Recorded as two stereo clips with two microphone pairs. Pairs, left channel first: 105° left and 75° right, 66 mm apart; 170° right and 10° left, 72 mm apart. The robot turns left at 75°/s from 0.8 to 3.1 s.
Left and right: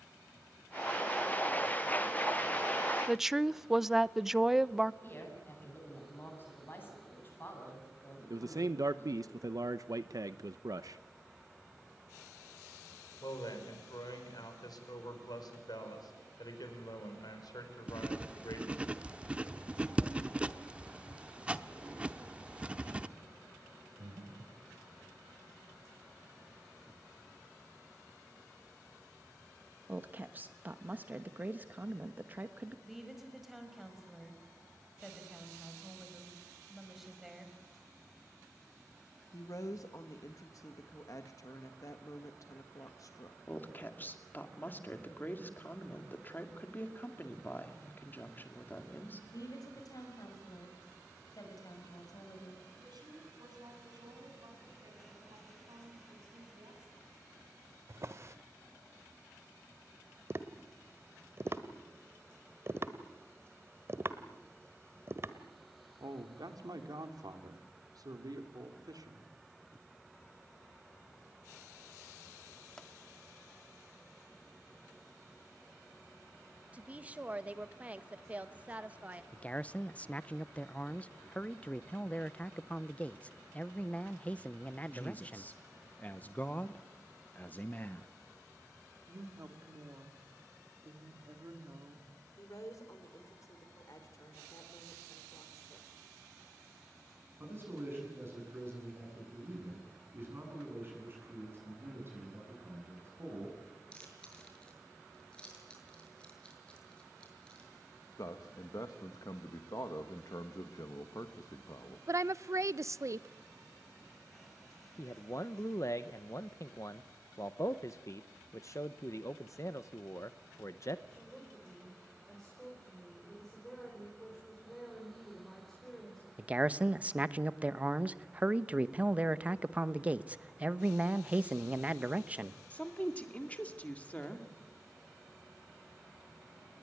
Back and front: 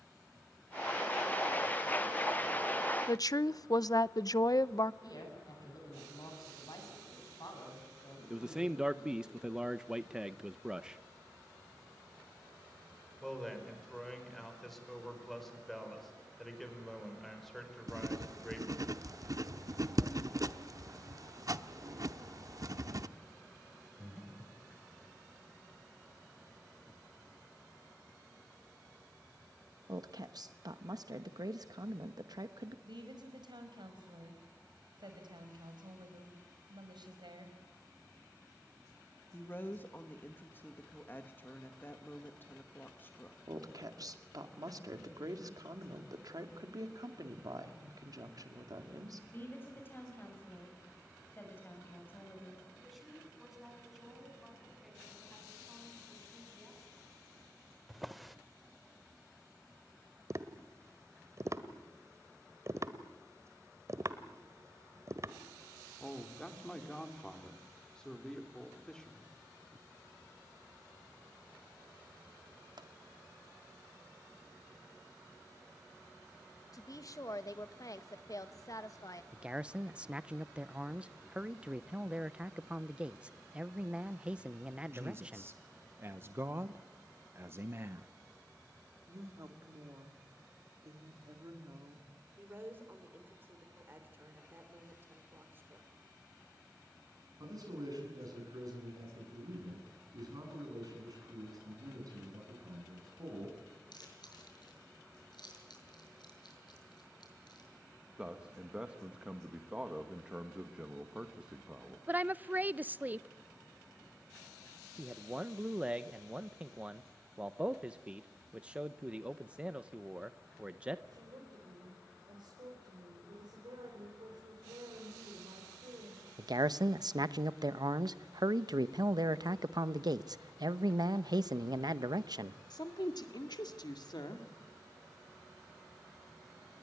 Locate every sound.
3.1 s a woman speaking: 155° right, 0.6 m; by 4.9 s 160° right, 0.6 m
5.0 s a woman speaking: 160° left, 8.5 m
8.3 s a man speaking: 65° right, 0.7 m
13.2 s a man speaking: 105° left, 5 m
17.9 s writing: 5° right, 0.8 m
24.0 s breathing: 70° right, 3 m
29.9 s a woman speaking: 15° right, 1.0 m
32.9 s a woman speaking: 10° left, 5 m
39.3 s a woman speaking: 130° left, 1.5 m
43.5 s a woman speaking: 45° left, 2.5 m
49.3 s a woman speaking: 130° left, 7.5 m
52.8 s a woman speaking: 75° right, 8 m
57.9 s a drawer: 75° right, 0.9 m
60.3 s tapping: 30° right, 1.5 m
66.0 s a man speaking: 85° right, 3 m
72.8 s a pop: 25° left, 1.7 m
76.7 s a woman speaking: 140° right, 1.4 m
79.3 s a man speaking: 70° left, 0.6 m
84.9 s a man speaking: 55° left, 0.9 m
89.1 s a woman speaking: 30° right, 3 m
92.4 s a woman speaking: 75° left, 4 m
97.4 s a man speaking: 20° right, 9 m
103.9 s chewing: straight behind, 6.5 m
108.2 s a man speaking: 90° left, 1.4 m
112.1 s a woman speaking: 50° right, 0.5 m
115.0 s a man speaking: 85° left, 0.7 m
121.1 s a woman speaking: 20° left, 5.5 m
126.4 s a man speaking: 5° right, 0.8 m
132.7 s a woman speaking: 175° left, 2 m